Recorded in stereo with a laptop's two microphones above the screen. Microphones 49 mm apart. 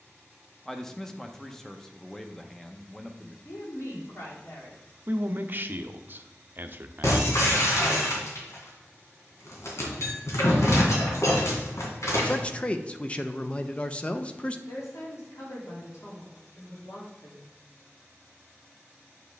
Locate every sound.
0.7 s a man speaking: 10° left (ahead or behind), 0.6 m
3.5 s a woman speaking: 65° left (ahead or behind), 2.5 m
5.1 s a man speaking: 40° right (ahead or behind), 0.8 m
7.0 s breaking glass: 70° left (ahead or behind), 2 m
12.2 s a man speaking: 25° left (ahead or behind), 0.5 m
14.7 s a woman speaking: 70° left (ahead or behind), 2.5 m